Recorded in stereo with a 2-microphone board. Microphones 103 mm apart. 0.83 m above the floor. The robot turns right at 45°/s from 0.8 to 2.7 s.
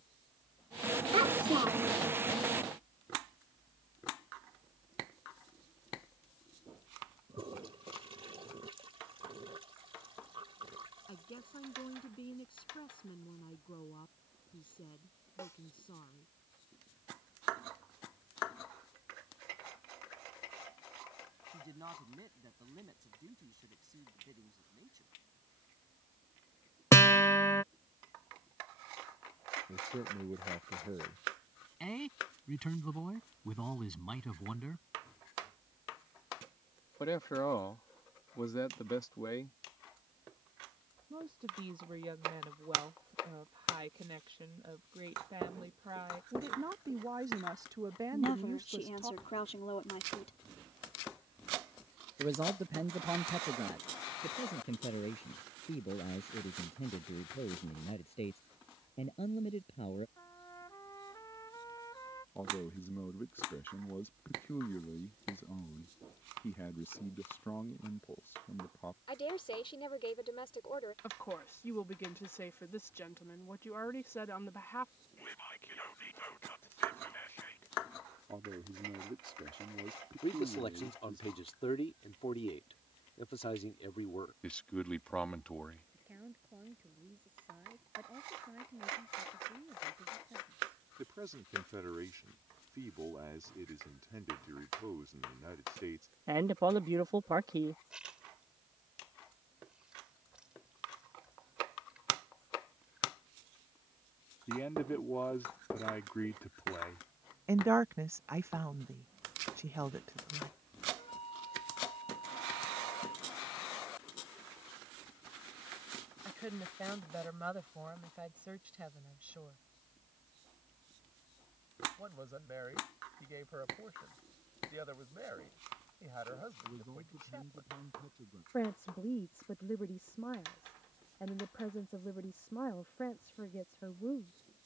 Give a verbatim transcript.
I guess I'm going to be an expressman when I grow up, he said, looking sorry. He did not admit that the limits of duty should exceed the biddings of nature. They certainly would have to hurry. Eh? Returned the boy, with all his might of wonder. But after all, was that the best way? Most of these were young men of wealth, of high connection, of great family pride. Would it not be wise in us to abandon Never, useless she answered, crouching low at my feet. The result depends upon Petrograd. The present Confederation, feeble as it is intended to repose in the United States, and unlimited power. Although his mode of expression was peculiarly his own, he had received a strong impulse from the pop. I dare say she never gave a domestic order. Of course, you will begin to say for this gentleman what you already said on the behalf. Although his mode of expression was peculiarly. Read the selections on pages thirty and forty-eight, emphasizing every word. This goodly promontory. The Count clung to Louise's side, but also tried to make himself agreeable to his cousin. The present Confederation, feeble as it is intended to repose in the United States, and upon the beautiful parquet. The end of it was that I agreed to play. In darkness I found thee. She held it to the light. I couldn't have found a better mother for him if I'd searched heaven, I'm sure. One was unmarried. He gave her a portion. The other was married. He had her husband appointed chaplain. France bleeds, but liberty smiles. And in the presence of liberty's smile, France forgets her wound.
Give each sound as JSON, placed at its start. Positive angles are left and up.
{"t": 1.1, "sound": "a child speaking", "azimuth_deg": -60}
{"t": 7.3, "sound": "a toilet flushing", "side_deg": -55}
{"t": 11.1, "sound": "a woman speaking", "side_deg": 55}
{"t": 15.4, "sound": "a snare drum", "side_deg": 30}
{"t": 21.5, "sound": "a man speaking", "side_deg": -40}
{"t": 26.9, "sound": "a guitar", "side_deg": 25}
{"t": 29.7, "sound": "a man speaking", "side_deg": -35}
{"t": 31.8, "sound": "a man speaking", "side_deg": 10}
{"t": 37.0, "sound": "a man speaking", "side_deg": 35}
{"t": 41.1, "sound": "a woman speaking", "side_deg": -50}
{"t": 46.3, "sound": "a woman speaking", "side_deg": -35}
{"t": 48.1, "sound": "a woman speaking", "side_deg": 75}
{"t": 52.2, "sound": "a man speaking", "side_deg": -30}
{"t": 54.2, "sound": "a man speaking", "side_deg": 75}
{"t": 60.2, "sound": "a trumpet", "side_deg": 35}
{"t": 62.4, "sound": "a man speaking", "side_deg": 20}
{"t": 69.1, "sound": "a woman speaking", "side_deg": 60}
{"t": 71.0, "sound": "a woman speaking", "side_deg": 25}
{"t": 75.2, "sound": "whispering", "side_deg": 20}
{"t": 78.3, "sound": "a man speaking", "side_deg": -50}
{"t": 80.2, "sound": "a man speaking", "side_deg": 65}
{"t": 84.4, "sound": "a man speaking", "side_deg": 10}
{"t": 85.9, "sound": "a woman speaking", "side_deg": -20}
{"t": 91.0, "sound": "a man speaking", "side_deg": -35}
{"t": 96.3, "sound": "a man speaking", "side_deg": -35}
{"t": 97.9, "sound": "a splash", "side_deg": -10}
{"t": 104.5, "sound": "a man speaking", "side_deg": 20}
{"t": 107.5, "sound": "a woman speaking", "side_deg": -25}
{"t": 111.0, "sound": "a flute", "side_deg": 80}
{"t": 116.2, "sound": "a woman speaking", "side_deg": -15}
{"t": 122.0, "sound": "a woman speaking", "side_deg": -30}
{"t": 126.6, "sound": "a man speaking", "side_deg": -50}
{"t": 128.5, "sound": "a woman speaking", "side_deg": 20}